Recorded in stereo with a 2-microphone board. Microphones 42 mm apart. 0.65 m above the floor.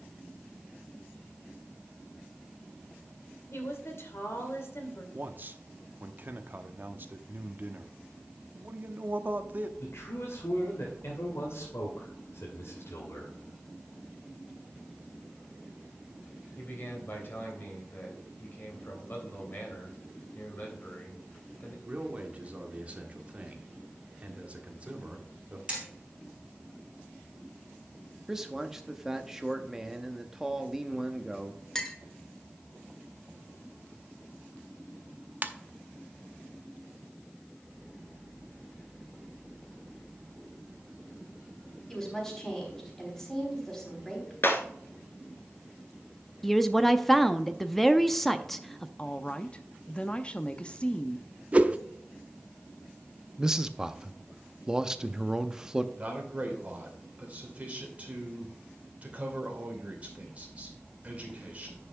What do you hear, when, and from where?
3.5 s a woman speaking: 70° left (ahead or behind), 2 m
5.1 s a man speaking: 40° right (ahead or behind), 0.8 m
9.8 s a man speaking: 70° left (ahead or behind), 2.5 m
16.6 s a man speaking: 50° left (ahead or behind), 3 m
21.9 s a man speaking: 30° right (ahead or behind), 1.6 m
25.7 s hammering: 25° right (ahead or behind), 3.5 m
28.3 s a man speaking: 5° right (ahead or behind), 0.8 m
31.8 s a clink: 15° left (ahead or behind), 1.2 m
35.4 s a ringtone: 40° right (ahead or behind), 0.7 m
41.9 s a woman speaking: 5° left (ahead or behind), 4 m
44.4 s breaking glass: 50° left (ahead or behind), 1.3 m
46.4 s a woman speaking: 5° left (ahead or behind), 0.5 m
49.0 s a woman speaking: 25° left (ahead or behind), 0.5 m
51.5 s a whoosh: 25° right (ahead or behind), 0.6 m
53.4 s a man speaking: 15° right (ahead or behind), 0.5 m
56.0 s a man speaking: 35° right (ahead or behind), 2.5 m